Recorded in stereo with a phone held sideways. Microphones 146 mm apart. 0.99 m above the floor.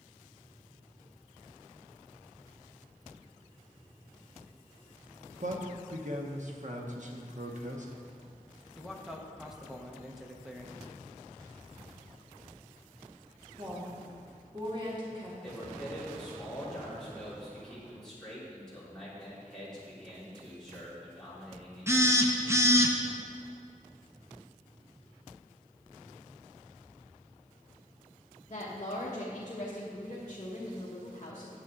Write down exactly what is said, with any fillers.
But began this frantic protest. He walked out across the bowman and into the clearing. Well, oriented kept they were fitted with small gyroscopes to keep them straight until the magnetic heads began to serve the dominating the That large and interesting group of children in the little house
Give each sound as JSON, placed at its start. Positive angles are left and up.
{"t": 5.4, "sound": "a man speaking", "side_deg": -55, "distance_m": 1.1}
{"t": 8.8, "sound": "a man speaking", "side_deg": 0, "distance_m": 0.9}
{"t": 13.6, "sound": "a woman speaking", "side_deg": -30, "distance_m": 1.8}
{"t": 15.4, "sound": "a man speaking", "side_deg": 5, "distance_m": 3.0}
{"t": 21.9, "sound": "a phone buzzing", "side_deg": -20, "distance_m": 0.7}
{"t": 28.5, "sound": "a woman speaking", "side_deg": 55, "distance_m": 1.3}